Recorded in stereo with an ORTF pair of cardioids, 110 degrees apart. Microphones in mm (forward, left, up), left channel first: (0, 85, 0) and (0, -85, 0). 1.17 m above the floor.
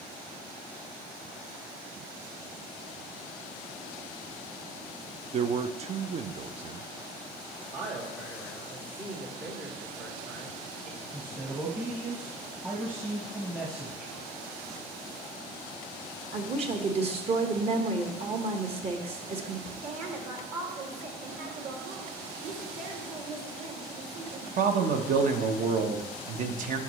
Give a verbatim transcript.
There were two windows in it. Kyle turned around and seeing the figures for the first time. Instead of obedience, I received a message. I wish I could destroy the memory of all my mistakes as completely. The problem of building a world and then tearing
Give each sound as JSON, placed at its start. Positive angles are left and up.
{"t": 5.3, "sound": "a man speaking", "azimuth_deg": -40, "distance_m": 0.6}
{"t": 7.7, "sound": "a man speaking", "azimuth_deg": -65, "distance_m": 2.5}
{"t": 11.1, "sound": "a man speaking", "azimuth_deg": -10, "distance_m": 1.1}
{"t": 16.3, "sound": "a woman speaking", "azimuth_deg": -35, "distance_m": 1.3}
{"t": 19.8, "sound": "a woman speaking", "azimuth_deg": -50, "distance_m": 2.5}
{"t": 24.6, "sound": "a man speaking", "azimuth_deg": -50, "distance_m": 1.1}